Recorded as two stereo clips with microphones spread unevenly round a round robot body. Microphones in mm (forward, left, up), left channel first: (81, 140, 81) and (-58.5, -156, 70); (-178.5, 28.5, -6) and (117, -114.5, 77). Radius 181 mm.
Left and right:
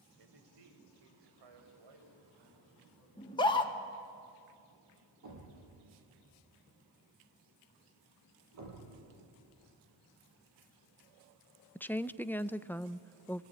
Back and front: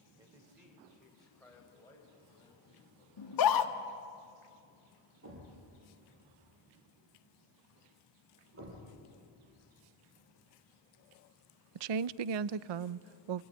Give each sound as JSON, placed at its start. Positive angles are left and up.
{"t": 0.2, "sound": "a man speaking", "azimuth_deg": -105, "distance_m": 3.5}
{"t": 3.2, "sound": "a scream", "azimuth_deg": 140, "distance_m": 1.7}
{"t": 5.2, "sound": "a thud", "azimuth_deg": -75, "distance_m": 6.5}
{"t": 11.8, "sound": "a woman speaking", "azimuth_deg": -20, "distance_m": 0.6}